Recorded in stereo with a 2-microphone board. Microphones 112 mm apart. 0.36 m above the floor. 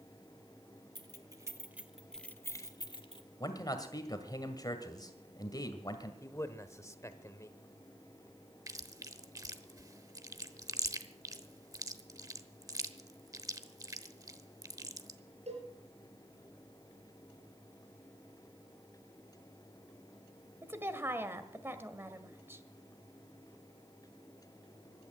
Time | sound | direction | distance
0.9 | keys jangling | 40° right (ahead or behind) | 1.1 m
3.4 | a man speaking | 35° left (ahead or behind) | 1.8 m
6.2 | a man speaking | 30° left (ahead or behind) | 1.0 m
8.7 | chewing | 30° right (ahead or behind) | 0.9 m
15.5 | a cowbell | 80° right | 5.5 m
20.6 | a woman speaking | 20° right (ahead or behind) | 1.6 m